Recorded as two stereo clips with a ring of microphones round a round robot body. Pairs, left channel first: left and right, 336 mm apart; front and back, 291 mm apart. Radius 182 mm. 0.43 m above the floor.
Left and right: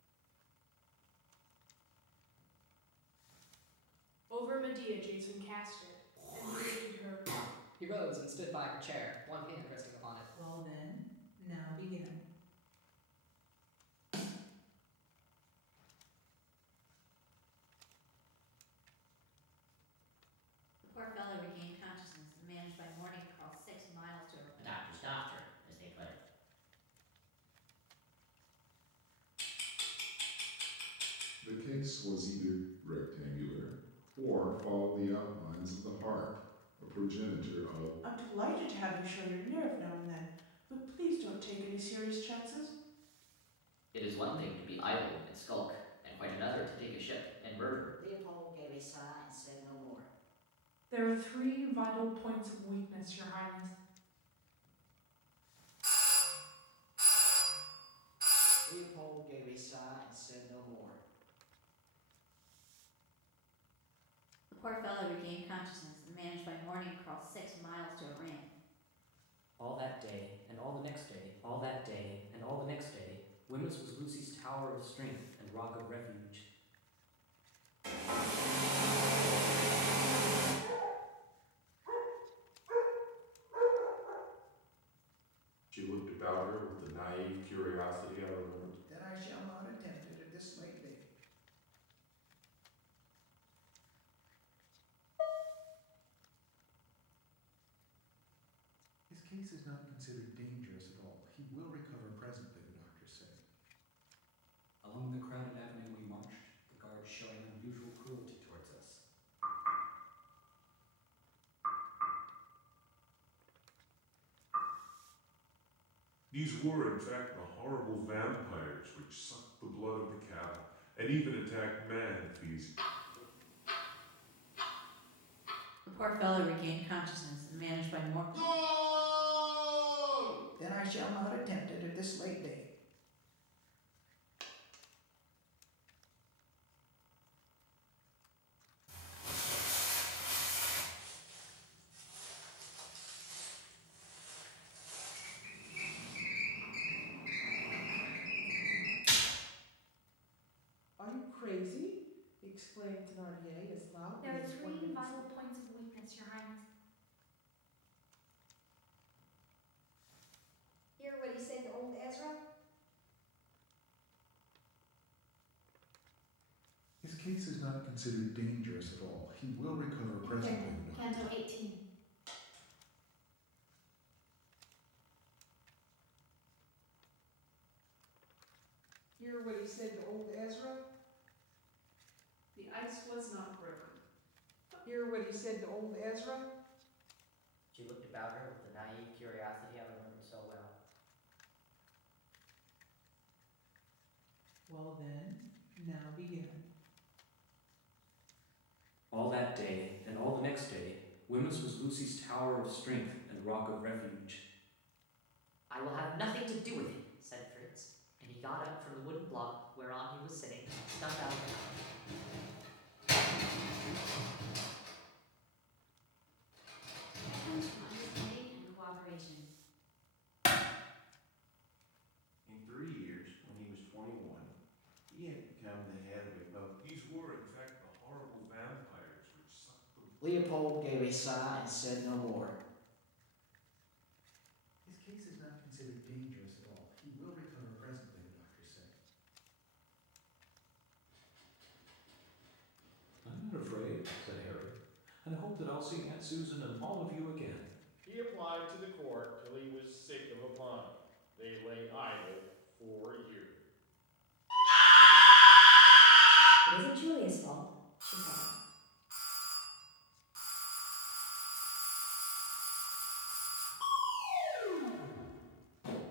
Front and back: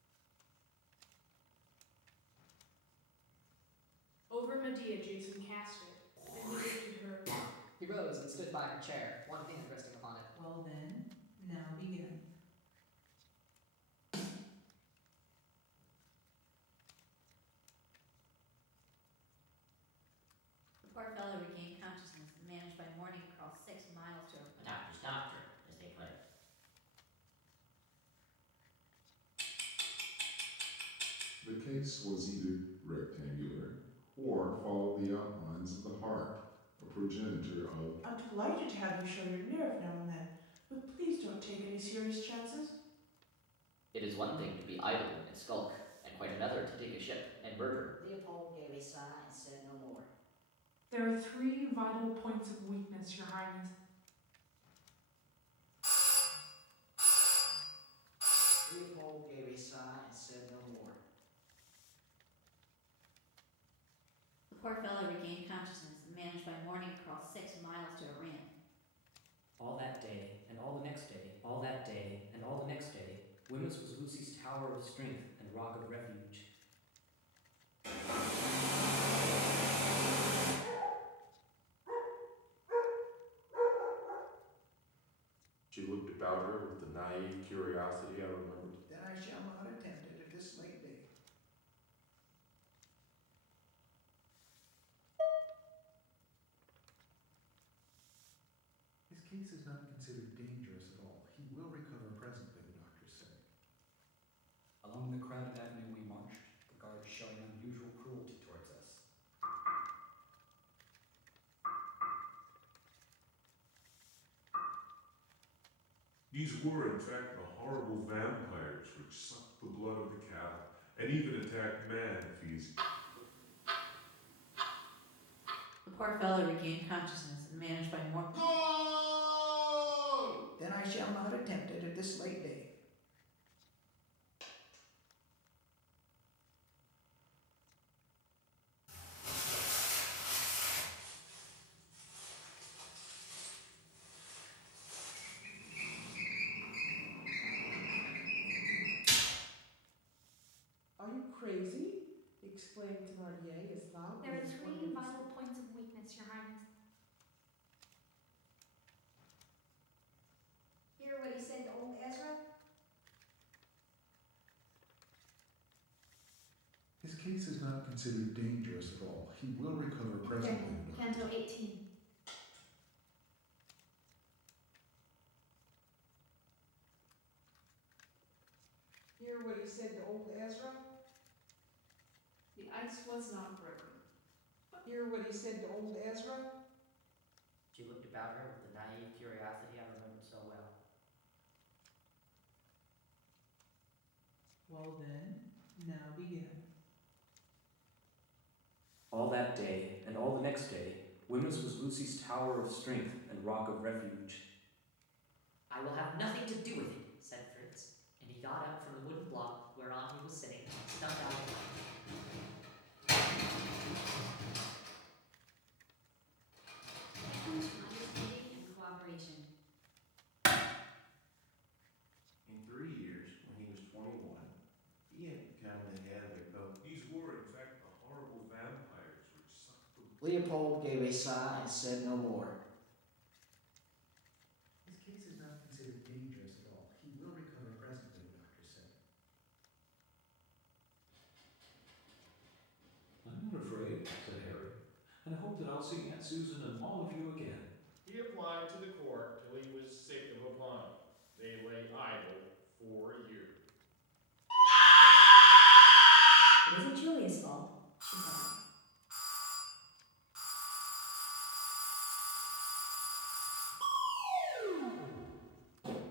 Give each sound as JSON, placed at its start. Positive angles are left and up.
{"t": 4.3, "sound": "a woman speaking", "azimuth_deg": -30, "distance_m": 1.1}
{"t": 6.2, "sound": "throat clearing", "azimuth_deg": -50, "distance_m": 1.1}
{"t": 7.8, "sound": "a man speaking", "azimuth_deg": -130, "distance_m": 0.9}
{"t": 10.3, "sound": "a woman speaking", "azimuth_deg": -75, "distance_m": 1.3}
{"t": 14.1, "sound": "a snare drum", "azimuth_deg": -90, "distance_m": 1.2}
{"t": 20.8, "sound": "a woman speaking", "azimuth_deg": 145, "distance_m": 1.1}
{"t": 24.6, "sound": "a man speaking", "azimuth_deg": -150, "distance_m": 1.7}
{"t": 29.4, "sound": "ticking", "azimuth_deg": 100, "distance_m": 1.4}
{"t": 31.4, "sound": "a man speaking", "azimuth_deg": -105, "distance_m": 1.3}
{"t": 38.0, "sound": "a woman speaking", "azimuth_deg": -135, "distance_m": 1.6}
{"t": 43.9, "sound": "a man speaking", "azimuth_deg": 110, "distance_m": 1.1}
{"t": 48.0, "sound": "a man speaking", "azimuth_deg": -115, "distance_m": 1.4}
{"t": 50.9, "sound": "a woman speaking", "azimuth_deg": -135, "distance_m": 1.8}
{"t": 55.8, "sound": "a doorbell", "azimuth_deg": -50, "distance_m": 1.4}
{"t": 58.7, "sound": "a man speaking", "azimuth_deg": -35, "distance_m": 1.2}
{"t": 64.5, "sound": "a woman speaking", "azimuth_deg": 20, "distance_m": 0.7}
{"t": 69.6, "sound": "a man speaking", "azimuth_deg": -150, "distance_m": 0.8}
{"t": 71.4, "sound": "a man speaking", "azimuth_deg": 15, "distance_m": 0.8}
{"t": 77.8, "sound": "a hair dryer", "azimuth_deg": -115, "distance_m": 1.6}
{"t": 80.6, "sound": "a dog barking", "azimuth_deg": -115, "distance_m": 1.5}
{"t": 85.7, "sound": "a man speaking", "azimuth_deg": 90, "distance_m": 1.1}
{"t": 88.9, "sound": "a man speaking", "azimuth_deg": -40, "distance_m": 1.3}
{"t": 95.2, "sound": "dishes clattering", "azimuth_deg": 115, "distance_m": 1.1}
{"t": 99.1, "sound": "a man speaking", "azimuth_deg": -105, "distance_m": 0.8}
{"t": 104.8, "sound": "a man speaking", "azimuth_deg": 80, "distance_m": 1.3}
{"t": 109.4, "sound": "knocking", "azimuth_deg": -115, "distance_m": 1.8}
{"t": 116.3, "sound": "a man speaking", "azimuth_deg": 0, "distance_m": 1.8}
{"t": 122.8, "sound": "ticking", "azimuth_deg": 150, "distance_m": 0.5}
{"t": 125.9, "sound": "a woman speaking", "azimuth_deg": -100, "distance_m": 0.9}
{"t": 128.3, "sound": "a shout", "azimuth_deg": -35, "distance_m": 1.7}
{"t": 130.6, "sound": "a man speaking", "azimuth_deg": 40, "distance_m": 0.8}
{"t": 134.4, "sound": "a dropped coin", "azimuth_deg": -65, "distance_m": 0.6}
{"t": 138.9, "sound": "crumpling", "azimuth_deg": 15, "distance_m": 1.6}
{"t": 140.9, "sound": "footsteps", "azimuth_deg": -165, "distance_m": 1.3}
{"t": 145.1, "sound": "a squeak", "azimuth_deg": -35, "distance_m": 1.9}
{"t": 149.0, "sound": "a splash", "azimuth_deg": -175, "distance_m": 1.4}
{"t": 151.0, "sound": "a woman speaking", "azimuth_deg": 140, "distance_m": 0.9}
{"t": 154.2, "sound": "a woman speaking", "azimuth_deg": -85, "distance_m": 1.1}
{"t": 161.0, "sound": "a woman speaking", "azimuth_deg": 180, "distance_m": 1.1}
{"t": 167.0, "sound": "a man speaking", "azimuth_deg": 140, "distance_m": 0.8}
{"t": 170.2, "sound": "a woman speaking", "azimuth_deg": -20, "distance_m": 1.7}
{"t": 172.3, "sound": "a dropped coin", "azimuth_deg": -70, "distance_m": 1.6}
{"t": 179.2, "sound": "a woman speaking", "azimuth_deg": -65, "distance_m": 1.9}
{"t": 182.6, "sound": "a woman speaking", "azimuth_deg": -60, "distance_m": 1.2}
{"t": 184.9, "sound": "a woman speaking", "azimuth_deg": -165, "distance_m": 0.7}
{"t": 187.7, "sound": "a man speaking", "azimuth_deg": 175, "distance_m": 1.2}
{"t": 194.7, "sound": "a woman speaking", "azimuth_deg": -45, "distance_m": 0.8}
{"t": 199.1, "sound": "a man speaking", "azimuth_deg": 105, "distance_m": 1.1}
{"t": 205.7, "sound": "a man speaking", "azimuth_deg": 5, "distance_m": 1.1}
{"t": 210.7, "sound": "a rattle", "azimuth_deg": 40, "distance_m": 1.5}
{"t": 217.2, "sound": "a woman speaking", "azimuth_deg": 125, "distance_m": 1.4}
{"t": 220.4, "sound": "a clap", "azimuth_deg": 150, "distance_m": 0.8}
{"t": 222.5, "sound": "a man speaking", "azimuth_deg": -30, "distance_m": 1.5}
{"t": 226.8, "sound": "a man speaking", "azimuth_deg": -45, "distance_m": 1.6}
{"t": 230.2, "sound": "a man speaking", "azimuth_deg": 130, "distance_m": 0.8}
{"t": 234.9, "sound": "a man speaking", "azimuth_deg": 30, "distance_m": 1.3}
{"t": 241.1, "sound": "a rattle", "azimuth_deg": -130, "distance_m": 1.7}
{"t": 243.2, "sound": "a man speaking", "azimuth_deg": -45, "distance_m": 0.9}
{"t": 248.1, "sound": "a man speaking", "azimuth_deg": -155, "distance_m": 1.3}
{"t": 254.5, "sound": "a scream", "azimuth_deg": 40, "distance_m": 0.8}
{"t": 256.7, "sound": "a woman speaking", "azimuth_deg": 15, "distance_m": 1.2}
{"t": 258.0, "sound": "a doorbell", "azimuth_deg": -95, "distance_m": 1.3}
{"t": 263.8, "sound": "crushing", "azimuth_deg": 110, "distance_m": 0.7}